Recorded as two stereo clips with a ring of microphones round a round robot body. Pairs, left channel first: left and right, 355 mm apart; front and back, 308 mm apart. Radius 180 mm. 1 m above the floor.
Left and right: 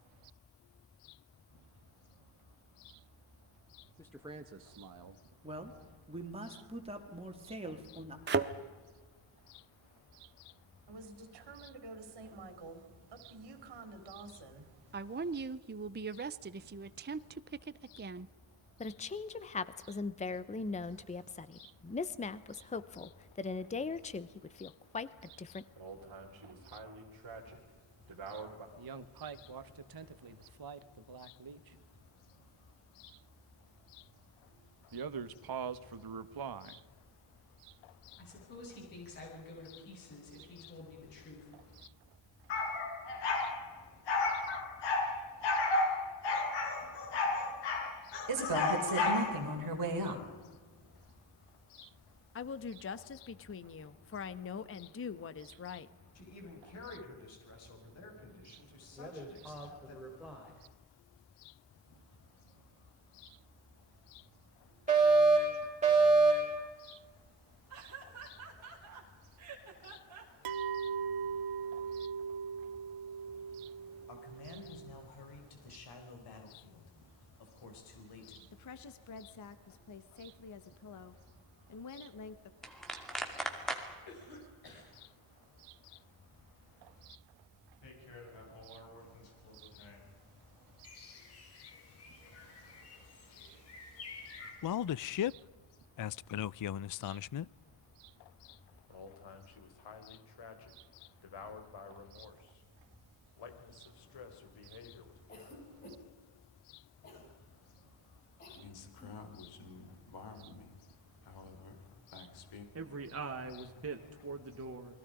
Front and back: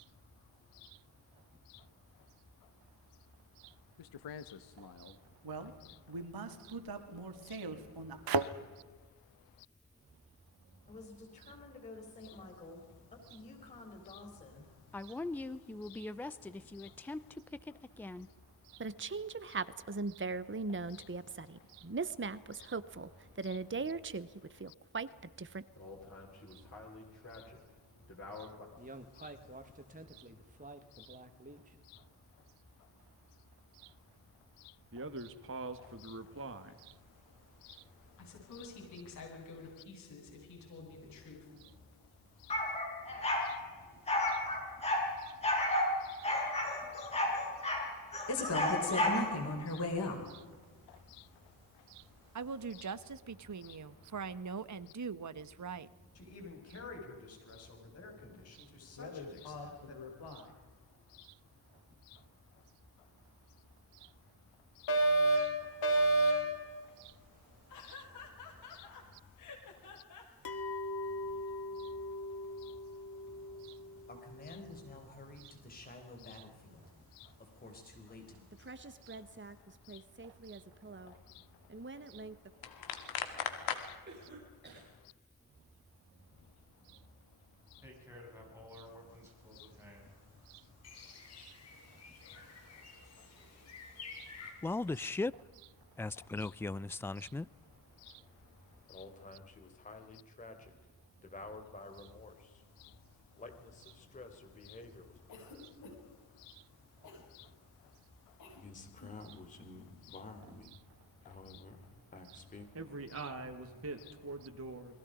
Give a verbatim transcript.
Mister Francis smiled. Well, we must put up more sails on that. I was determined to go to Saint Michael, up the Yukon to Dawson. I warn you, you will be arrested if you attempt to picket again. But a change of habits was invariably known to be upsetting. Miss Mapp was hopeful that in a day or two he would feel quite a different... The whole time she was highly tragic, devoured by... The young Pike watched attentively the flight of the Black Leech. The others paused for the reply. I suppose he thinks I would go to pieces if he told me the truth. Isabel had said nothing on her way up. I will do justice between you, for I know and do what is right. She even carried her distress over their condition to such an extent that her reply. Our command has now hurried to the Shiloh battlefield. Of course, too late. The precious bread sack was placed safely as a pillow, and when at length the... Take care to have all our weapons close at hand. While the ship? Asked Pinocchio in astonishment. At all times she was highly tragic, devoured by remorse. Lightness of stress or behavior was blind. Against the crowd which environed me, however, I expect. Every eye was bent toward the door,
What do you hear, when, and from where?
4.0 s a man speaking: 10° left, 0.9 m; by 5.3 s 65° right, 1.5 m
5.4 s a man speaking: 165° right, 2.5 m
8.3 s a thud: 150° right, 0.9 m
10.9 s a woman speaking: 70° right, 4 m
14.9 s a woman speaking: 75° right, 0.7 m
18.8 s a woman speaking: 155° left, 1.0 m
25.8 s a man speaking: 60° right, 3.5 m
28.8 s a man speaking: 115° right, 1.3 m
34.9 s a man speaking: 120° right, 1.1 m
38.2 s a woman speaking: 30° left, 10 m
42.5 s a dog barking: 70° left, 6.5 m
48.3 s a woman speaking: 50° right, 4.5 m
52.4 s a woman speaking: 145° left, 1.1 m
56.1 s a man speaking: 40° left, 6 m
59.0 s a man speaking: straight ahead, 4 m
64.9 s a fire alarm: 20° right, 7 m
67.7 s laughter: 40° right, 5 m
70.5 s a clink: 55° right, 1.0 m
74.1 s a man speaking: 60° left, 4 m
78.5 s a woman speaking: 130° left, 1.4 m
82.6 s a clap: straight ahead, 2.5 m
84.1 s a cough: 125° left, 5.5 m
87.8 s a man speaking: 100° left, 7 m
90.8 s a bird: 40° left, 5 m
94.6 s a man speaking: 80° left, 0.5 m
98.9 s a man speaking: 65° left, 3.5 m
105.3 s a cough: 25° left, 8 m
108.5 s a man speaking: 65° left, 4 m
112.8 s a man speaking: 135° right, 1.5 m